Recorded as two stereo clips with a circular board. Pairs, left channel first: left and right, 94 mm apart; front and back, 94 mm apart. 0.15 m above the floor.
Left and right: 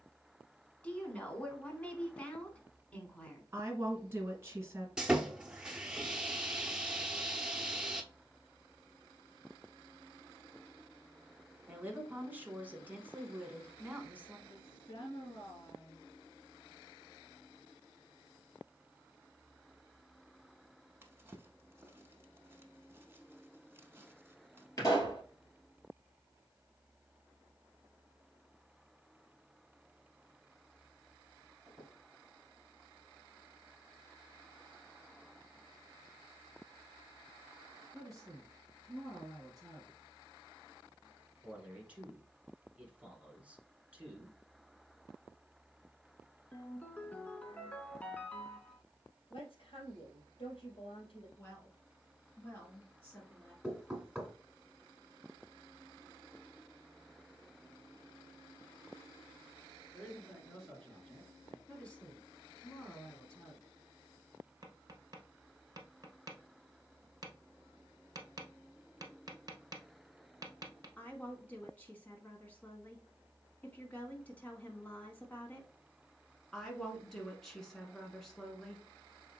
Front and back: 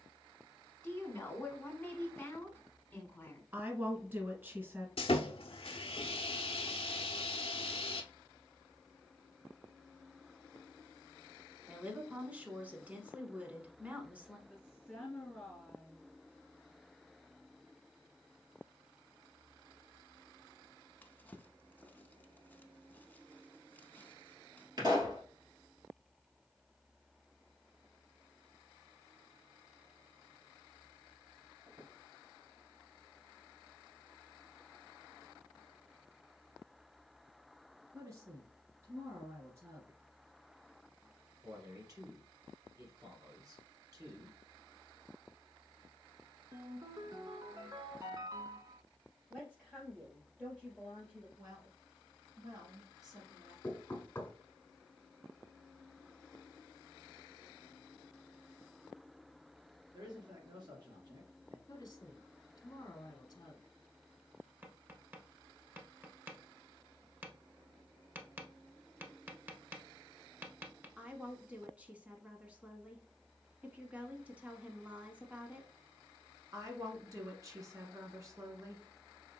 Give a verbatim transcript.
Do you know where one may be found? Inquired. I won't do it, she said. They live upon the shores of densely wooded mountains like the samurai. Go to sleep. Tomorrow I will tell you. Corollary two. It follows. Two. Whence come you? Don't you belong to the... Well, well, something like that. There is in fact no such object. Go to sleep. Tomorrow I will tell you. I won't do it, she said rather slowly. If you're going to tell him lies about it. I won't do it, she said rather slowly.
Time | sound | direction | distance
0.8 | a woman speaking | 35° left | 1.3 m
3.5 | a woman speaking | 130° right | 1.7 m
5.0 | sawing | 5° right | 0.7 m
11.7 | a woman speaking | 130° right | 1.1 m
14.5 | a woman speaking | 75° left | 2 m
21.0 | a drawer | 55° right | 0.6 m
24.8 | a pop | 140° left | 2.5 m
31.6 | a squeak | 175° right | 3 m
37.9 | a woman speaking | 140° right | 2.5 m
41.4 | a man speaking | 160° right | 1.6 m
46.5 | a ringtone | 160° left | 0.6 m
49.3 | a woman speaking | 100° left | 2 m
51.4 | a woman speaking | 160° left | 2.5 m
53.6 | knocking | 20° right | 1.1 m
59.9 | a man speaking | 175° left | 2.5 m
61.7 | a woman speaking | 15° left | 1.3 m
64.6 | tapping | 120° right | 0.9 m
71.0 | a woman speaking | 130° left | 1.2 m
76.5 | a woman speaking | 175° left | 1.4 m